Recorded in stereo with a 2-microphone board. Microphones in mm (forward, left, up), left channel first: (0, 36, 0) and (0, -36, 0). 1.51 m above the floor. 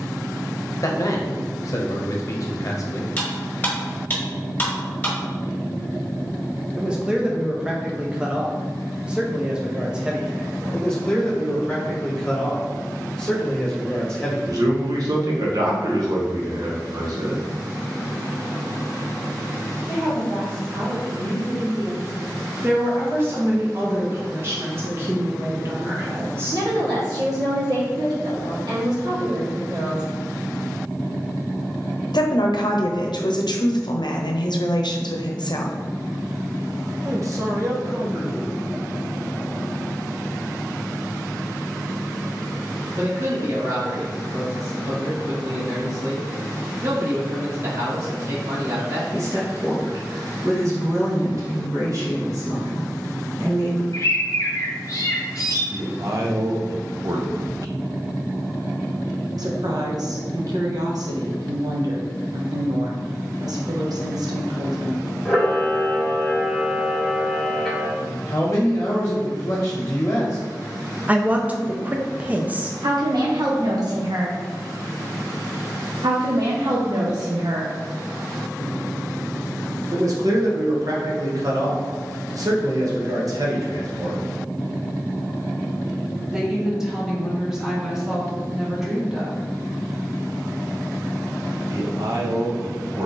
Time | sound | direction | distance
0.8 | a man speaking | 50° left (ahead or behind) | 0.9 m
3.2 | cutlery clinking | 25° left (ahead or behind) | 1.4 m
6.8 | a man speaking | 15° right (ahead or behind) | 0.6 m
10.7 | a man speaking | 10° left (ahead or behind) | 1.3 m
14.5 | a man speaking | 60° right (ahead or behind) | 1.2 m
19.9 | a woman speaking | 40° right (ahead or behind) | 1.6 m
22.6 | a woman speaking | 35° right (ahead or behind) | 1.5 m
26.5 | a woman speaking | 65° right (ahead or behind) | 1.8 m
32.1 | a woman speaking | 85° left | 0.7 m
37.0 | a man speaking | 45° right (ahead or behind) | 1.0 m
43.0 | a man speaking | 45° right (ahead or behind) | 1.8 m
49.1 | a woman speaking | 45° right (ahead or behind) | 1.9 m
53.9 | a bird | 50° left (ahead or behind) | 0.9 m
55.7 | a man speaking | 50° right (ahead or behind) | 0.8 m
59.4 | a woman speaking | 65° right (ahead or behind) | 1.1 m
65.2 | a camera shutter | 5° left (ahead or behind) | 1.6 m
68.0 | a man speaking | 35° left (ahead or behind) | 1.1 m
71.1 | a woman speaking | 20° right (ahead or behind) | 0.6 m
72.8 | a woman speaking | 65° right (ahead or behind) | 1.2 m
76.0 | a woman speaking | 70° right (ahead or behind) | 0.8 m
79.9 | a man speaking | 55° right (ahead or behind) | 1.2 m
86.3 | a woman speaking | 10° right (ahead or behind) | 1.0 m
91.7 | a man speaking | 55° right (ahead or behind) | 0.8 m